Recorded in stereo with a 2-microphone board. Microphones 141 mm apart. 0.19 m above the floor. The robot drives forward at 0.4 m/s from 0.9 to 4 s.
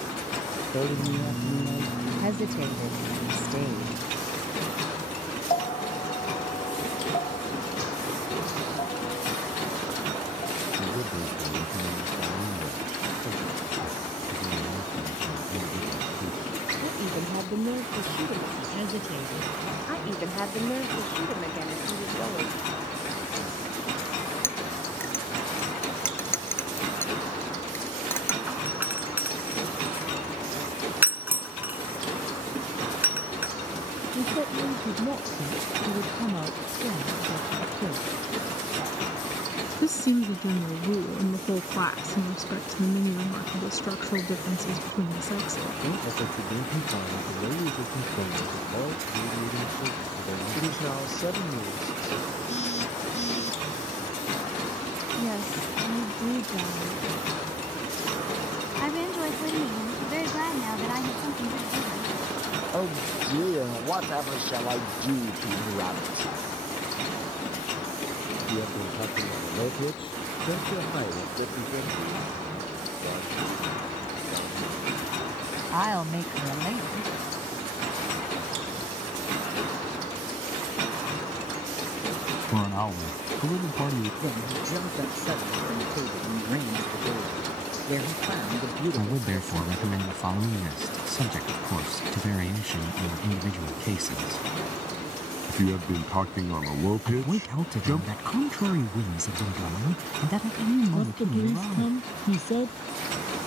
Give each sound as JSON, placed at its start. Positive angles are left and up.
{"t": 0.7, "sound": "a man speaking", "side_deg": 30}
{"t": 2.0, "sound": "a woman speaking", "side_deg": -85}
{"t": 5.5, "sound": "a bell", "side_deg": 55}
{"t": 10.8, "sound": "a man speaking", "side_deg": -35}
{"t": 16.8, "sound": "a woman speaking", "side_deg": -80}
{"t": 18.6, "sound": "a woman speaking", "side_deg": -60}
{"t": 19.9, "sound": "a woman speaking", "side_deg": 10}
{"t": 24.4, "sound": "a clink", "side_deg": 15}
{"t": 28.5, "sound": "a doorbell", "side_deg": -15}
{"t": 34.1, "sound": "a woman speaking", "side_deg": -10}
{"t": 39.8, "sound": "a woman speaking", "side_deg": 25}
{"t": 45.8, "sound": "a man speaking", "side_deg": 70}
{"t": 50.5, "sound": "a man speaking", "side_deg": 25}
{"t": 52.5, "sound": "a phone buzzing", "side_deg": 50}
{"t": 55.2, "sound": "a woman speaking", "side_deg": -5}
{"t": 58.8, "sound": "a woman speaking", "side_deg": -5}
{"t": 62.7, "sound": "a man speaking", "side_deg": -10}
{"t": 68.4, "sound": "a man speaking", "side_deg": 35}
{"t": 71.4, "sound": "a man speaking", "side_deg": -70}
{"t": 75.7, "sound": "a woman speaking", "side_deg": -15}
{"t": 82.5, "sound": "a man speaking", "side_deg": 20}
{"t": 84.2, "sound": "a man speaking", "side_deg": -25}
{"t": 89.0, "sound": "a man speaking", "side_deg": -5}
{"t": 95.5, "sound": "a man speaking", "side_deg": -20}
{"t": 97.0, "sound": "a man speaking", "side_deg": -5}
{"t": 100.9, "sound": "a man speaking", "side_deg": 50}